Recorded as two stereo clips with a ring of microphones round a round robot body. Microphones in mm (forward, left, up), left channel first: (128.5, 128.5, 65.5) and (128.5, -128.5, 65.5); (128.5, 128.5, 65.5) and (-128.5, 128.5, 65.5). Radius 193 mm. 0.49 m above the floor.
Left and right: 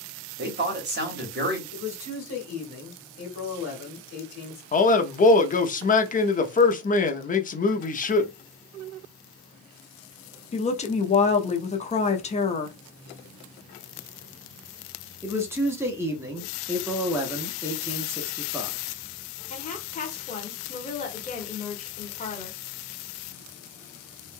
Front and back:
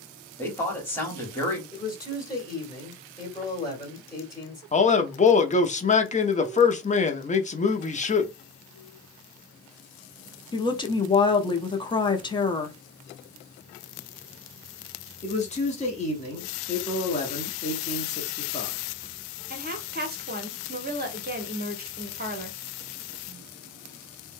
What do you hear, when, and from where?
0.4 s a woman speaking: 80° right, 1.4 m
1.7 s a man speaking: 75° left, 1.7 m
4.7 s a man speaking: 50° left, 0.8 m
10.5 s a woman speaking: 55° left, 0.9 m
15.2 s a man speaking: 20° right, 0.9 m
19.5 s a woman speaking: 145° left, 1.0 m